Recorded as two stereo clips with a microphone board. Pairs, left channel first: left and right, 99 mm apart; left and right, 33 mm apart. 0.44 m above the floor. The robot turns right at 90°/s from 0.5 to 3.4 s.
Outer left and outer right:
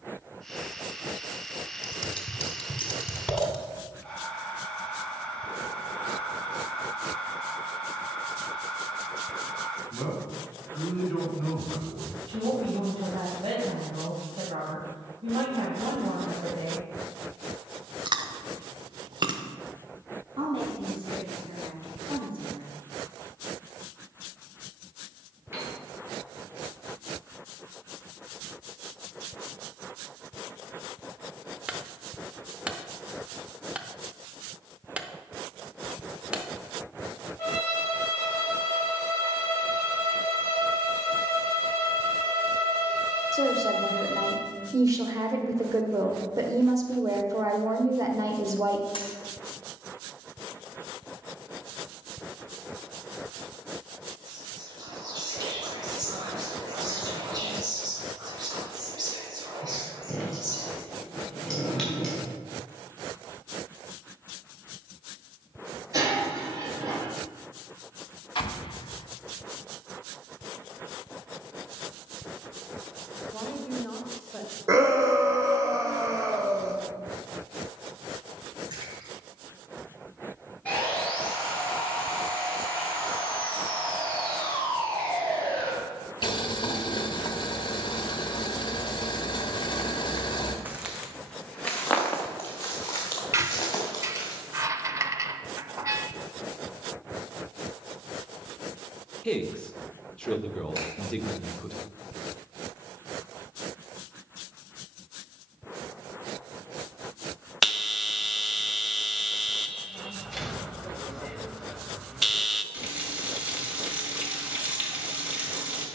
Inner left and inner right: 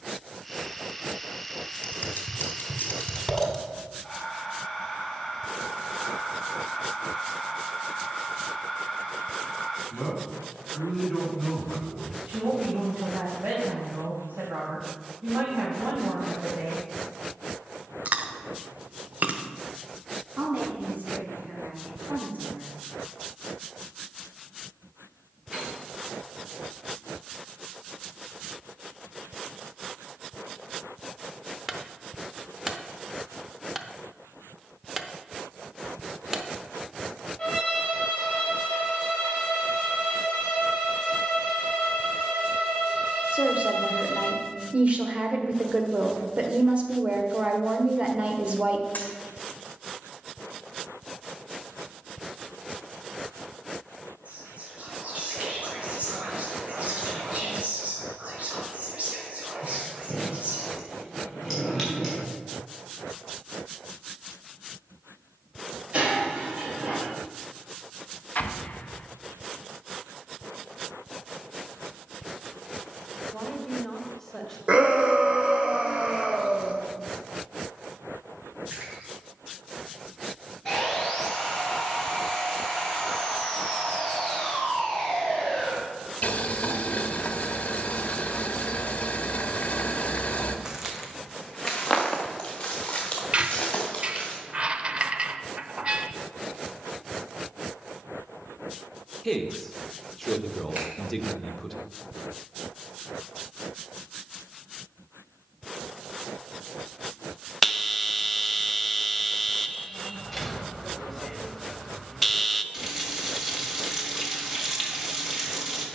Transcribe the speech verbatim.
Well, I really don't know, sir. She won't be home until past bedtime, though, said Robert. You might have one more every day. I'll make things straight for her. Come, sir. Sir, said Margaret Knight, ye shall have it with a good will, but ye must beware, for I warn you that night is white. Higgs, shrilled the girl, indignantly put it.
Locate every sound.
1.8 s scissors: 35° left (ahead or behind), 2.0 m; by 3.6 s 5° left (ahead or behind), 2.0 m
4.0 s breathing: 10° left (ahead or behind), 1.9 m
9.9 s a man speaking: 15° left (ahead or behind), 3.5 m
12.3 s a woman speaking: 60° right (ahead or behind), 3 m
18.1 s chewing: 50° right (ahead or behind), 0.7 m
20.4 s a woman speaking: 60° right (ahead or behind), 3.5 m
25.5 s a piano: 25° right (ahead or behind), 3 m
31.7 s a clunk: 10° right (ahead or behind), 0.7 m
37.4 s a violin: 25° left (ahead or behind), 5 m
43.3 s a woman speaking: 35° right (ahead or behind), 1.3 m
48.9 s a dropped coin: 55° left (ahead or behind), 1.3 m
54.2 s whispering: 40° right (ahead or behind), 4.5 m
60.1 s dripping: 5° left (ahead or behind), 4.5 m
65.9 s breaking glass: 35° right (ahead or behind), 3.5 m
68.3 s an explosion: 55° left (ahead or behind), 0.6 m
73.3 s a woman speaking: 5° left (ahead or behind), 1.9 m
74.7 s a shout: 30° right (ahead or behind), 1.6 m
78.7 s a splash: 50° right (ahead or behind), 3 m
80.7 s sawing: 15° left (ahead or behind), 4 m
86.2 s boiling: 50° left (ahead or behind), 0.9 m
90.7 s footsteps: 15° right (ahead or behind), 1.0 m; by 94.3 s 40° left (ahead or behind), 3.5 m
93.3 s a squeak: 30° right (ahead or behind), 0.5 m
99.2 s a man speaking: 10° left (ahead or behind), 0.8 m
100.8 s a finger snap: 55° right (ahead or behind), 2 m
107.6 s a bell: centre (ahead or behind), 0.5 m
112.7 s a running tap: 15° right (ahead or behind), 1.6 m